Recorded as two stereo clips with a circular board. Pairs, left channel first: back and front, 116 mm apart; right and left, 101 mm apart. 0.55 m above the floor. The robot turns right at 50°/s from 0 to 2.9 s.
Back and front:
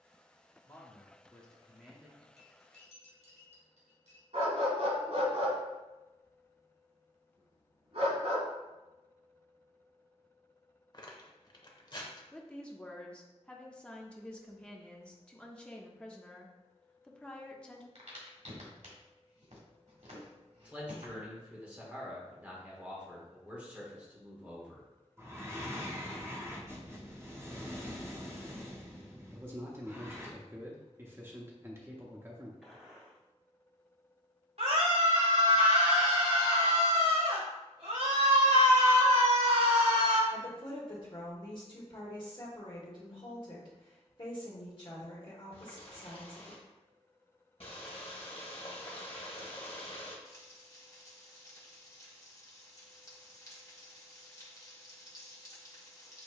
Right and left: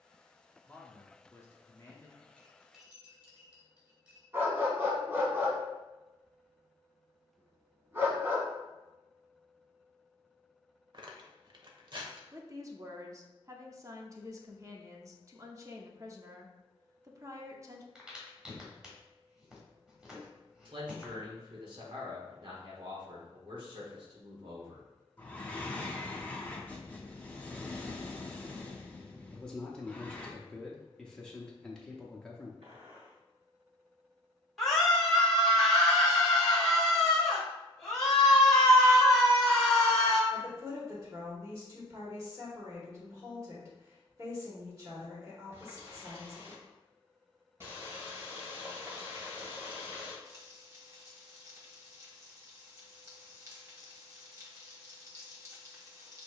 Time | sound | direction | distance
0.7 | a man speaking | 145° right | 0.8 m
2.4 | cutlery clinking | 15° right | 2 m
4.3 | a dog barking | 25° left | 1.3 m
10.9 | tearing paper | 130° left | 0.7 m
12.3 | a woman speaking | 105° left | 0.7 m
17.9 | a crack | 5° left | 1.5 m
20.6 | a man speaking | 75° left | 1.2 m
25.2 | breathing | 35° right | 0.8 m
29.3 | a man speaking | 20° right | 0.6 m
32.6 | a gunshot | 85° left | 2 m
34.6 | a scream | straight ahead | 1.6 m
40.3 | a woman speaking | 140° left | 1.7 m
45.5 | a running tap | 150° left | 1.7 m
50.2 | frying | 130° left | 1.2 m